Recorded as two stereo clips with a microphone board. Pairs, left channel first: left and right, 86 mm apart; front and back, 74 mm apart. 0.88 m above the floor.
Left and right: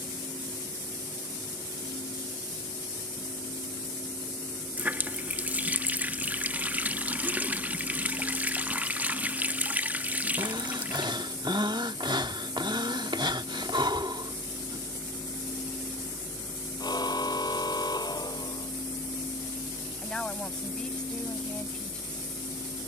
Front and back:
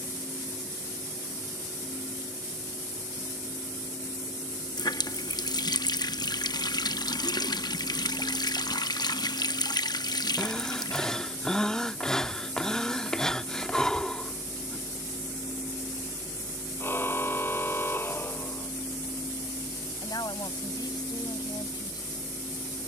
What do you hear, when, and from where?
4.8 s a running tap: 20° right
10.4 s breathing: 80° right
16.8 s a car horn: 60° left
20.0 s a woman speaking: 10° left